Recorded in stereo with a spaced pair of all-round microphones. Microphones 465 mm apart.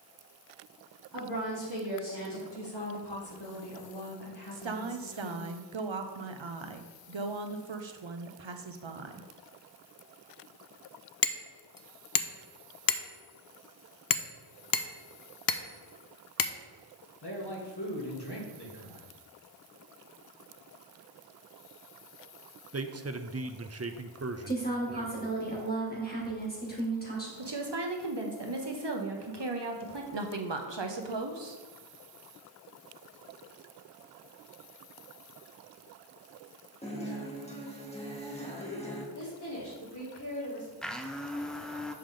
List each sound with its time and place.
1.1 s a woman speaking: 75° left (ahead or behind), 3.5 m
2.5 s a woman speaking: 60° left (ahead or behind), 1.5 m
4.5 s a woman speaking: 75° right (ahead or behind), 0.7 m
11.2 s hammering: 45° left (ahead or behind), 0.5 m
17.2 s a man speaking: 55° left (ahead or behind), 2 m
22.7 s a man speaking: 35° right (ahead or behind), 0.5 m
24.5 s a woman speaking: 20° left (ahead or behind), 2 m
27.4 s a woman speaking: 60° right (ahead or behind), 1.1 m
30.1 s a woman speaking: 65° right (ahead or behind), 0.9 m
36.8 s a guitar: 15° left (ahead or behind), 1.2 m
39.1 s a woman speaking: 55° left (ahead or behind), 2.5 m
40.8 s a blender: centre (ahead or behind), 0.5 m